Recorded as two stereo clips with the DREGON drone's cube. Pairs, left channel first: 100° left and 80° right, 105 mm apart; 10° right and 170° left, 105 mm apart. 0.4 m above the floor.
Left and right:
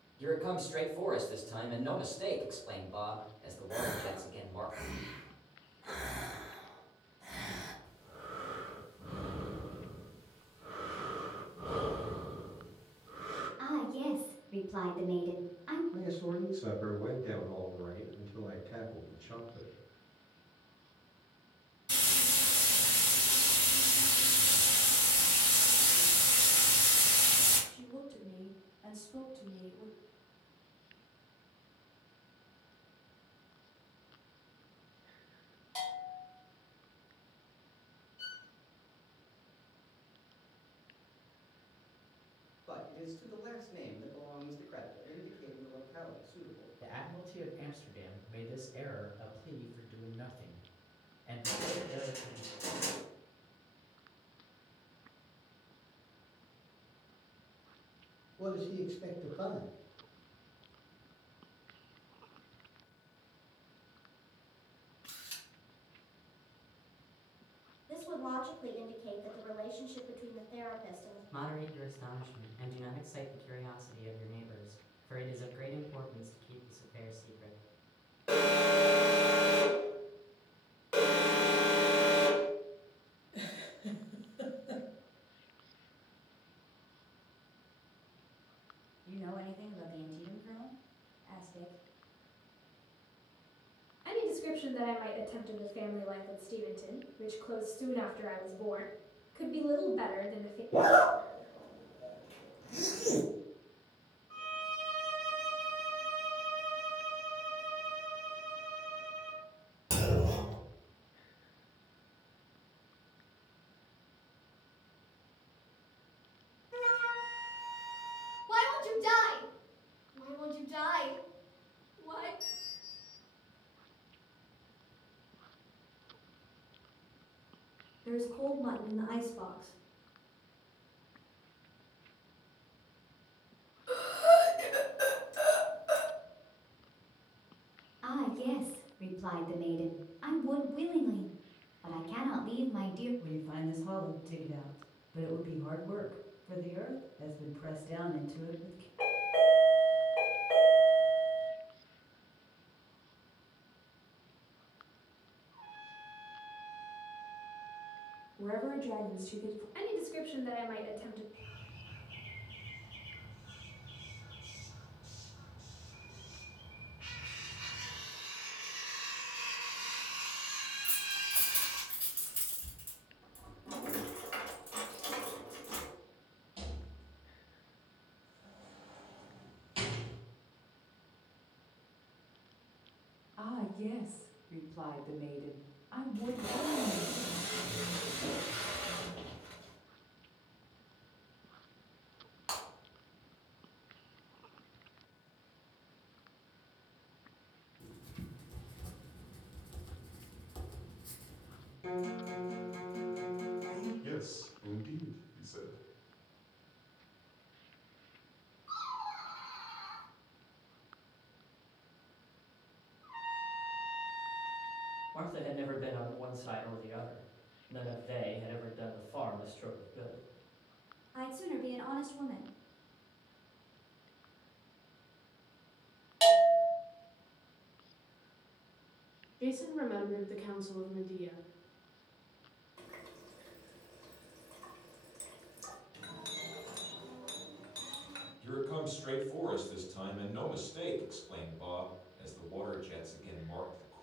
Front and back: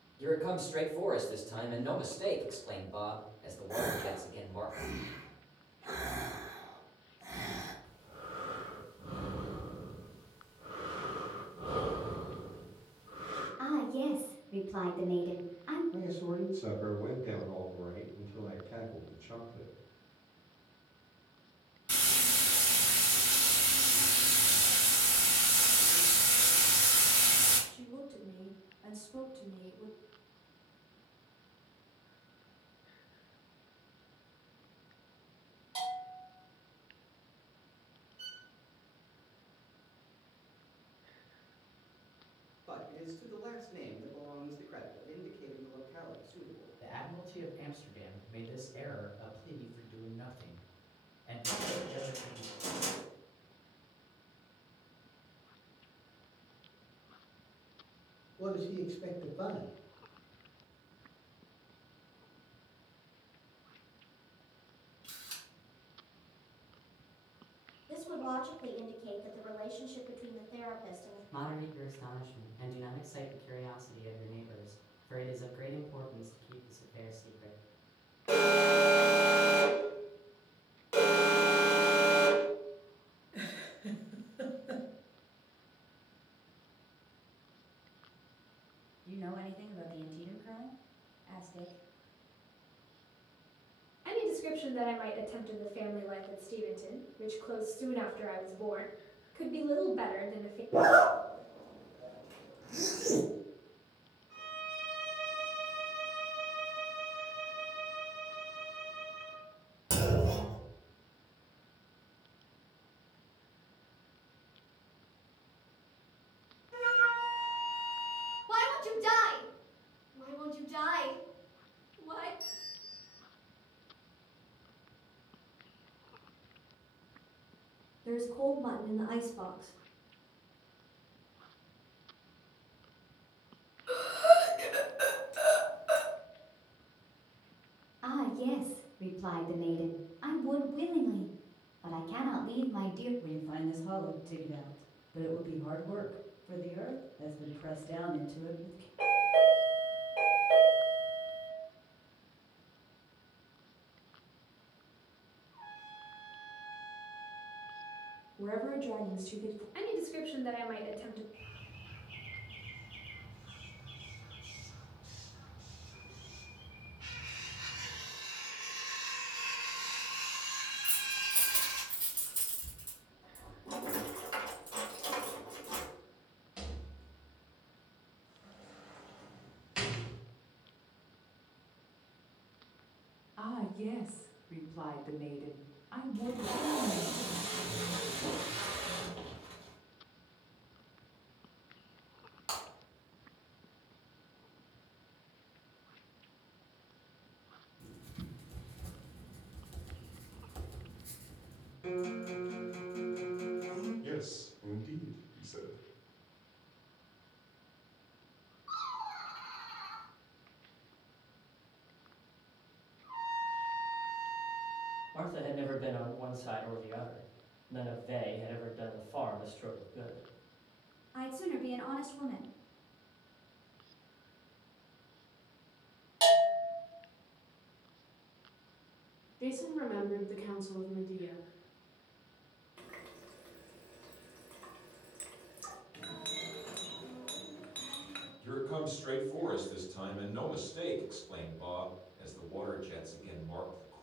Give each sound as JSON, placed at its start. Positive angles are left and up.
{"t": 0.2, "sound": "a man speaking", "azimuth_deg": -155, "distance_m": 1.4}
{"t": 3.7, "sound": "a gasp", "azimuth_deg": -165, "distance_m": 0.5}
{"t": 7.8, "sound": "breathing", "azimuth_deg": -170, "distance_m": 1.4}
{"t": 13.6, "sound": "a woman speaking", "azimuth_deg": -150, "distance_m": 1.0}
{"t": 15.9, "sound": "a man speaking", "azimuth_deg": -155, "distance_m": 1.2}
{"t": 21.9, "sound": "frying", "azimuth_deg": -75, "distance_m": 1.3}
{"t": 27.7, "sound": "a woman speaking", "azimuth_deg": -175, "distance_m": 1.7}
{"t": 35.8, "sound": "a bell", "azimuth_deg": 180, "distance_m": 1.6}
{"t": 38.2, "sound": "a violin", "azimuth_deg": 165, "distance_m": 1.5}
{"t": 42.7, "sound": "a man speaking", "azimuth_deg": 130, "distance_m": 1.0}
{"t": 46.8, "sound": "a man speaking", "azimuth_deg": 5, "distance_m": 1.1}
{"t": 51.4, "sound": "a cupboard door", "azimuth_deg": 165, "distance_m": 1.1}
{"t": 58.4, "sound": "a man speaking", "azimuth_deg": 30, "distance_m": 0.9}
{"t": 65.0, "sound": "a camera shutter", "azimuth_deg": 165, "distance_m": 1.6}
{"t": 67.9, "sound": "a woman speaking", "azimuth_deg": 165, "distance_m": 1.2}
{"t": 71.3, "sound": "a man speaking", "azimuth_deg": 30, "distance_m": 1.0}
{"t": 78.3, "sound": "an alarm", "azimuth_deg": 35, "distance_m": 1.2}
{"t": 83.3, "sound": "a giggle", "azimuth_deg": 95, "distance_m": 0.5}
{"t": 89.0, "sound": "a woman speaking", "azimuth_deg": -130, "distance_m": 0.8}
{"t": 94.0, "sound": "a woman speaking", "azimuth_deg": 115, "distance_m": 1.7}
{"t": 100.7, "sound": "a zipper", "azimuth_deg": 110, "distance_m": 0.7}
{"t": 104.3, "sound": "a violin", "azimuth_deg": 90, "distance_m": 1.1}
{"t": 109.9, "sound": "a clunk", "azimuth_deg": -135, "distance_m": 0.9}
{"t": 116.7, "sound": "a flute", "azimuth_deg": 160, "distance_m": 1.7}
{"t": 118.5, "sound": "a shout", "azimuth_deg": 70, "distance_m": 0.8}
{"t": 122.4, "sound": "a bell", "azimuth_deg": 145, "distance_m": 0.9}
{"t": 128.1, "sound": "a woman speaking", "azimuth_deg": 170, "distance_m": 0.9}
{"t": 133.9, "sound": "breathing", "azimuth_deg": 95, "distance_m": 1.4}
{"t": 138.0, "sound": "a woman speaking", "azimuth_deg": -165, "distance_m": 0.8}
{"t": 143.2, "sound": "a woman speaking", "azimuth_deg": 5, "distance_m": 1.4}
{"t": 149.0, "sound": "a chime", "azimuth_deg": 165, "distance_m": 1.8}
{"t": 155.5, "sound": "a trumpet", "azimuth_deg": -75, "distance_m": 0.6}
{"t": 158.4, "sound": "a woman speaking", "azimuth_deg": 105, "distance_m": 0.9}
{"t": 159.8, "sound": "a woman speaking", "azimuth_deg": 115, "distance_m": 0.7}
{"t": 161.3, "sound": "a bird", "azimuth_deg": 105, "distance_m": 0.9}
{"t": 167.0, "sound": "cutlery clinking", "azimuth_deg": -155, "distance_m": 0.9}
{"t": 170.8, "sound": "keys jangling", "azimuth_deg": -150, "distance_m": 1.2}
{"t": 176.6, "sound": "a rattle", "azimuth_deg": -110, "distance_m": 0.5}
{"t": 183.4, "sound": "a woman speaking", "azimuth_deg": -115, "distance_m": 0.9}
{"t": 186.2, "sound": "tape being pulled", "azimuth_deg": 170, "distance_m": 0.9}
{"t": 192.5, "sound": "breaking glass", "azimuth_deg": -165, "distance_m": 1.4}
{"t": 197.8, "sound": "writing", "azimuth_deg": 145, "distance_m": 0.6}
{"t": 201.8, "sound": "a guitar", "azimuth_deg": 130, "distance_m": 1.5}
{"t": 204.0, "sound": "a man speaking", "azimuth_deg": 160, "distance_m": 2.0}
{"t": 208.7, "sound": "laughter", "azimuth_deg": 105, "distance_m": 0.8}
{"t": 213.0, "sound": "a trumpet", "azimuth_deg": -165, "distance_m": 0.9}
{"t": 215.1, "sound": "a man speaking", "azimuth_deg": 145, "distance_m": 1.4}
{"t": 221.1, "sound": "a woman speaking", "azimuth_deg": -85, "distance_m": 0.8}
{"t": 226.2, "sound": "a bell", "azimuth_deg": -170, "distance_m": 1.1}
{"t": 229.4, "sound": "a woman speaking", "azimuth_deg": -10, "distance_m": 0.9}
{"t": 232.8, "sound": "a running tap", "azimuth_deg": -120, "distance_m": 0.8}
{"t": 235.9, "sound": "a clink", "azimuth_deg": -80, "distance_m": 0.5}
{"t": 238.4, "sound": "a man speaking", "azimuth_deg": -165, "distance_m": 1.6}